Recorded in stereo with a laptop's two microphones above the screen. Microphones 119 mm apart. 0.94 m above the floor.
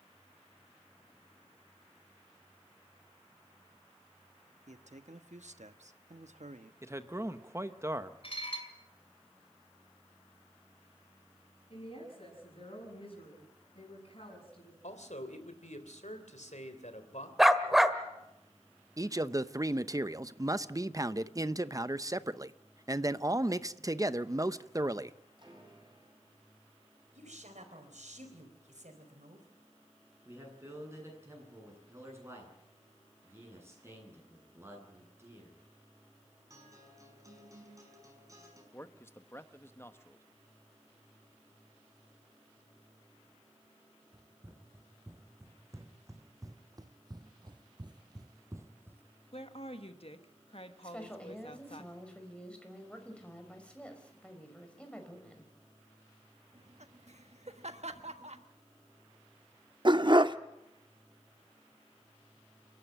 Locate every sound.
4.7 s a man speaking: 80° right, 1.1 m
6.8 s a man speaking: 25° right (ahead or behind), 0.9 m
8.2 s dishes clattering: 50° left (ahead or behind), 2.5 m
11.7 s a woman speaking: 55° left (ahead or behind), 6.5 m
14.8 s a man speaking: 85° left, 3 m
17.4 s a dog barking: 5° right (ahead or behind), 1.6 m
19.0 s a man speaking: 30° right (ahead or behind), 0.8 m
25.4 s a piano: 40° right (ahead or behind), 5 m
27.1 s a woman speaking: 85° right, 4 m
30.2 s a man speaking: 20° right (ahead or behind), 10 m
36.5 s a guitar: 30° right (ahead or behind), 5.5 m
38.7 s a man speaking: 20° left (ahead or behind), 0.9 m
44.1 s running footsteps: 20° right (ahead or behind), 4 m; by 49.0 s 15° right (ahead or behind), 1.5 m
49.3 s a woman speaking: 55° left (ahead or behind), 1.6 m
50.8 s a woman speaking: 10° left (ahead or behind), 5.5 m
56.5 s laughter: 70° right (ahead or behind), 1.5 m
59.9 s a dog barking: 40° right (ahead or behind), 0.6 m